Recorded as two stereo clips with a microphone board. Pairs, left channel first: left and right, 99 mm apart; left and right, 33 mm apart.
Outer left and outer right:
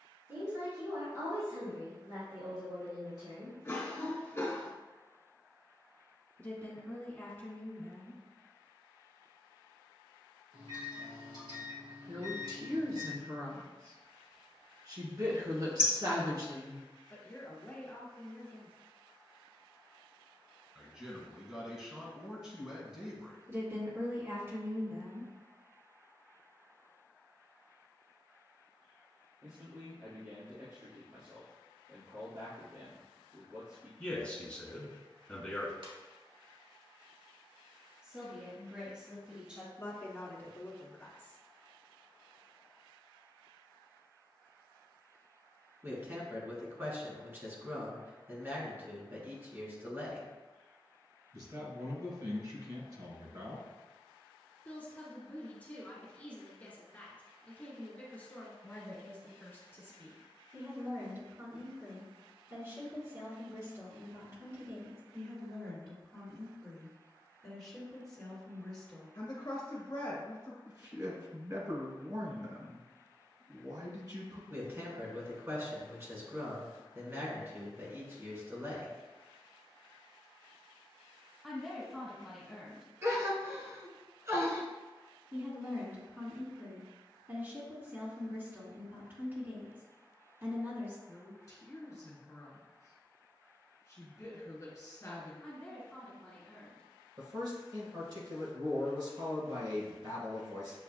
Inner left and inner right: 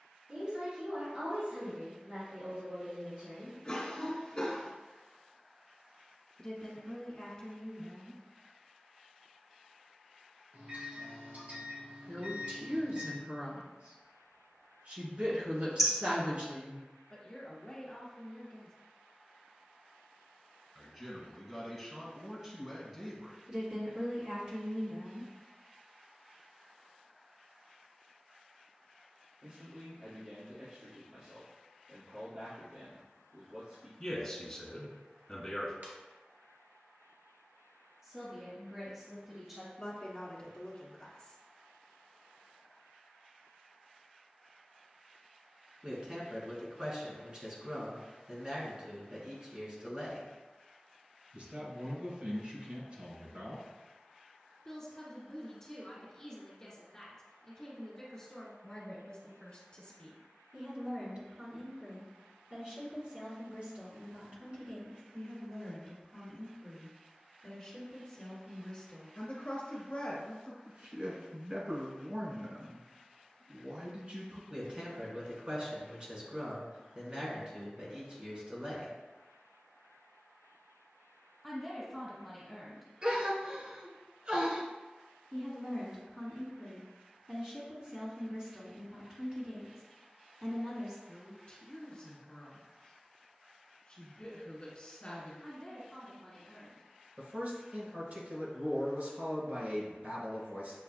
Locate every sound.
0.3 s a woman speaking: 30° right (ahead or behind), 1.7 m; by 3.5 s 60° right (ahead or behind), 3 m
3.6 s a cough: 30° left (ahead or behind), 1.1 m
6.4 s a woman speaking: 20° left (ahead or behind), 1.2 m
10.5 s a microwave: 65° right (ahead or behind), 2.0 m
12.1 s a woman speaking: 45° right (ahead or behind), 1.5 m
15.8 s hammering: 10° right (ahead or behind), 0.8 m
17.1 s a woman speaking: 20° left (ahead or behind), 1.5 m
20.8 s a man speaking: 5° right (ahead or behind), 1.2 m
23.5 s a woman speaking: 30° right (ahead or behind), 1.8 m
29.4 s a man speaking: 40° right (ahead or behind), 1.6 m
34.0 s a man speaking: 15° left (ahead or behind), 1.1 m
35.8 s a ringtone: 65° right (ahead or behind), 1.2 m
38.0 s a woman speaking: 10° right (ahead or behind), 1.8 m
39.8 s a woman speaking: 25° left (ahead or behind), 1.1 m
45.8 s a man speaking: 25° right (ahead or behind), 1.2 m
51.3 s a man speaking: 45° right (ahead or behind), 1.7 m
54.6 s a woman speaking: 20° left (ahead or behind), 1.5 m
58.6 s a woman speaking: 30° left (ahead or behind), 1.2 m
60.5 s a woman speaking: 35° right (ahead or behind), 1.8 m
65.1 s a woman speaking: 5° left (ahead or behind), 1.7 m
69.2 s a woman speaking: 35° left (ahead or behind), 1.4 m
70.7 s a man speaking: 40° right (ahead or behind), 1.3 m
74.5 s a man speaking: 30° right (ahead or behind), 1.5 m
81.4 s a woman speaking: centre (ahead or behind), 1.1 m
83.0 s a gasp: 35° right (ahead or behind), 0.9 m
85.3 s a woman speaking: 25° right (ahead or behind), 1.7 m
91.1 s a woman speaking: 35° left (ahead or behind), 1.4 m
95.4 s a woman speaking: 15° left (ahead or behind), 1.5 m
97.2 s a man speaking: 55° right (ahead or behind), 1.8 m